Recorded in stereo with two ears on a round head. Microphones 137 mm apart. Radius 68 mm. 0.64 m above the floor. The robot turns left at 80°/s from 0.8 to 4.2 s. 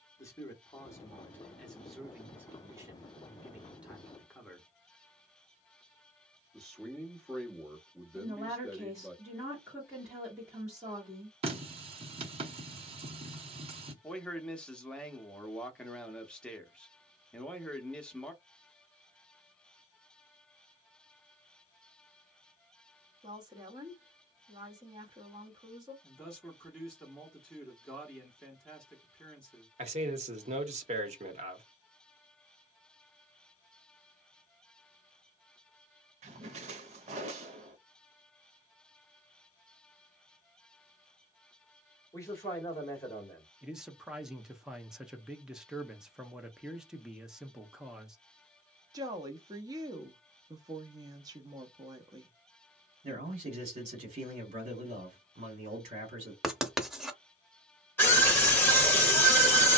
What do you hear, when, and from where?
0.2 s a man speaking: 20° left (ahead or behind), 1.0 m; by 4.7 s centre (ahead or behind), 1.0 m
6.5 s a man speaking: 5° right (ahead or behind), 1.1 m
8.2 s a woman speaking: 15° right (ahead or behind), 1.6 m
11.4 s a running tap: 40° right (ahead or behind), 0.8 m
14.0 s a man speaking: 5° left (ahead or behind), 0.7 m
23.2 s a woman speaking: 25° right (ahead or behind), 1.3 m
26.0 s a man speaking: 5° left (ahead or behind), 0.9 m
29.8 s a man speaking: 45° right (ahead or behind), 1.0 m
36.2 s a splash: 45° right (ahead or behind), 0.6 m
42.1 s a man speaking: 20° left (ahead or behind), 1.3 m
43.6 s a man speaking: 5° right (ahead or behind), 0.6 m
48.9 s a woman speaking: 25° right (ahead or behind), 0.6 m
53.0 s a man speaking: 40° right (ahead or behind), 1.5 m
56.4 s writing: centre (ahead or behind), 0.6 m
58.0 s a scream: 10° left (ahead or behind), 1.6 m